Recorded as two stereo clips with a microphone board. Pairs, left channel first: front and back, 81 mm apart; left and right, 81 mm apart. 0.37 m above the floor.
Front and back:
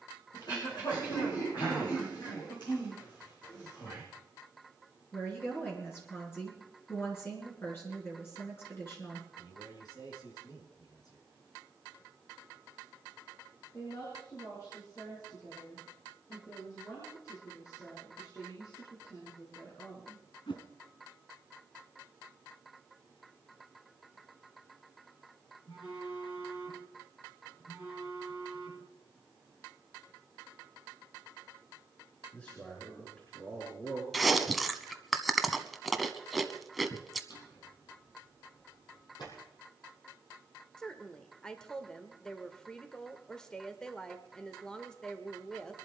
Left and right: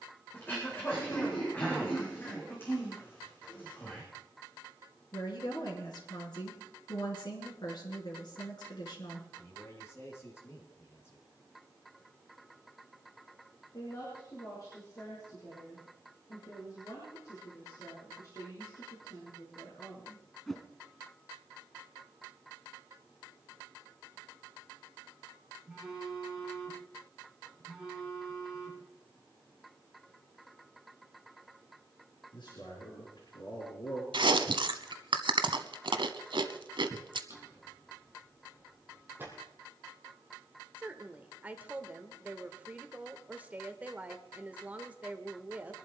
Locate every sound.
0.3 s throat clearing: 25° left, 6.5 m
5.1 s a woman speaking: 60° left, 5 m
9.4 s a man speaking: 30° left, 4 m
13.7 s a woman speaking: 45° left, 5.5 m
20.5 s a whoosh: straight ahead, 1.3 m
25.7 s a phone buzzing: 10° right, 8 m
32.3 s a man speaking: 70° left, 5.5 m
34.1 s chewing: 90° right, 0.8 m
37.3 s a drawer: 25° right, 4.5 m
40.8 s a woman speaking: 65° right, 1.1 m